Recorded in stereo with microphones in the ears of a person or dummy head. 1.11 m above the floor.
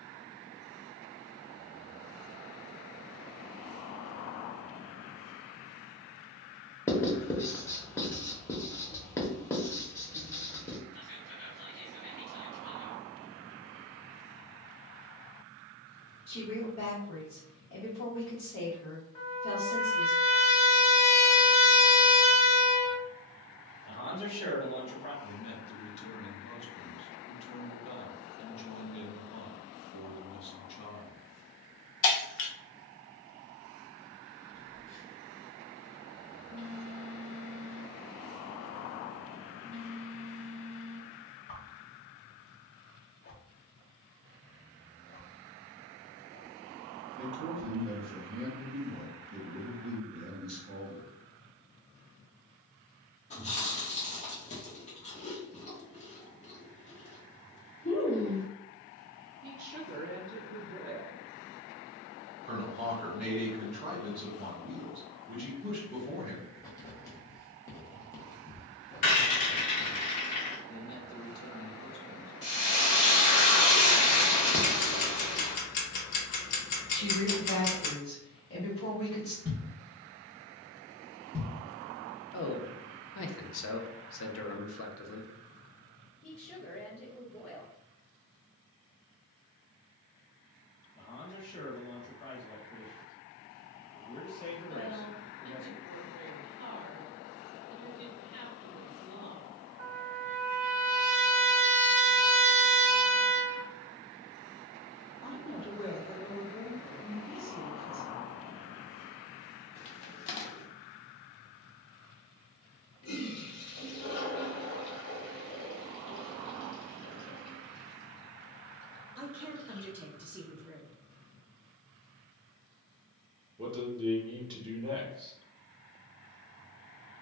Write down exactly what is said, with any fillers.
She reeled backwards, and before we could save her, fell senseless. The Hansa shared a larger property meant the returning husbands who turned back and joined in the hunt for the missing child. I told him that if the hand had been white, it would have been Naomi's father. Hmm. Heat sugar adds it to the bread. Colonel Hawker made a contrivance upon wheels, which he pushed before him. They met the returning husbands. She reeled backwards, and before we could. Oh, I think so, said Durham reflectively. Heat sugar and it will boil. The Hansa shared a larger prize like traditions. If we're to save the race, well, we must. We've worked very hard, but you didn't have to wait long. I'm not aware that Lord Warburton is your cousin. I can't undertake to see them through. What do they mean to do next?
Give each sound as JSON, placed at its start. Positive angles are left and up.
{"t": 6.9, "sound": "writing", "side_deg": 15, "distance_m": 0.6}
{"t": 10.9, "sound": "whispering", "side_deg": 60, "distance_m": 1.3}
{"t": 16.3, "sound": "a woman speaking", "side_deg": 55, "distance_m": 1.0}
{"t": 19.1, "sound": "a trumpet", "side_deg": 40, "distance_m": 1.3}
{"t": 23.9, "sound": "a man speaking", "side_deg": 25, "distance_m": 1.3}
{"t": 25.2, "sound": "a man speaking", "side_deg": 35, "distance_m": 0.9}
{"t": 32.0, "sound": "breaking glass", "side_deg": 70, "distance_m": 0.6}
{"t": 34.5, "sound": "a phone buzzing", "side_deg": 45, "distance_m": 1.1}
{"t": 41.5, "sound": "a whoosh", "side_deg": 55, "distance_m": 0.5}
{"t": 47.2, "sound": "a man speaking", "side_deg": -60, "distance_m": 0.8}
{"t": 53.3, "sound": "chewing", "side_deg": 30, "distance_m": 1.0}
{"t": 59.4, "sound": "a woman speaking", "side_deg": -45, "distance_m": 0.7}
{"t": 62.5, "sound": "a man speaking", "side_deg": -35, "distance_m": 1.2}
{"t": 66.6, "sound": "writing", "side_deg": 15, "distance_m": 0.5}
{"t": 69.0, "sound": "a rattle", "side_deg": 35, "distance_m": 0.9}
{"t": 70.7, "sound": "a man speaking", "side_deg": 70, "distance_m": 1.2}
{"t": 72.4, "sound": "frying", "side_deg": 30, "distance_m": 1.3}
{"t": 74.5, "sound": "ticking", "side_deg": 50, "distance_m": 0.6}
{"t": 76.9, "sound": "a woman speaking", "side_deg": 25, "distance_m": 1.5}
{"t": 79.5, "sound": "a thud", "side_deg": -10, "distance_m": 0.8}
{"t": 82.3, "sound": "a man speaking", "side_deg": 65, "distance_m": 0.6}
{"t": 86.2, "sound": "a woman speaking", "side_deg": 25, "distance_m": 0.9}
{"t": 90.9, "sound": "a man speaking", "side_deg": 40, "distance_m": 1.4}
{"t": 94.7, "sound": "a woman speaking", "side_deg": 50, "distance_m": 1.1}
{"t": 99.8, "sound": "a trumpet", "side_deg": -25, "distance_m": 0.8}
{"t": 105.2, "sound": "a woman speaking", "side_deg": 25, "distance_m": 1.0}
{"t": 109.8, "sound": "a crack", "side_deg": 40, "distance_m": 0.6}
{"t": 113.0, "sound": "a toilet flushing", "side_deg": 60, "distance_m": 1.1}
{"t": 119.2, "sound": "a woman speaking", "side_deg": -10, "distance_m": 0.5}
{"t": 123.6, "sound": "a man speaking", "side_deg": -30, "distance_m": 0.7}